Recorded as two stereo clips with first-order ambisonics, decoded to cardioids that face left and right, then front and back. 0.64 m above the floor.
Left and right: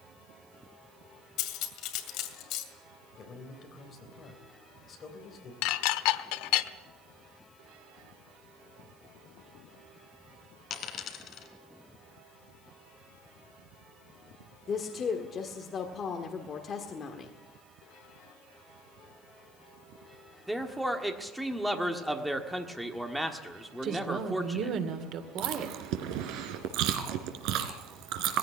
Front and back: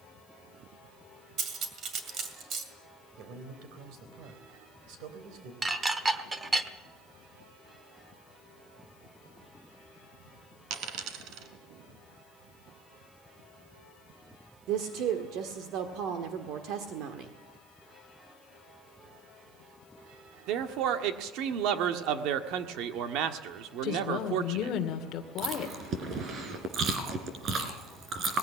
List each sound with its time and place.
1.4 s cutlery clinking: 125° left, 2 m
3.2 s a man speaking: 150° left, 3.5 m
5.6 s dishes clattering: 105° left, 0.9 m
10.7 s a dropped coin: 145° left, 1.9 m
14.7 s a woman speaking: 150° left, 1.4 m
20.5 s a man speaking: straight behind, 1.5 m
23.8 s a woman speaking: 45° right, 2 m
25.4 s chewing: 120° right, 2.5 m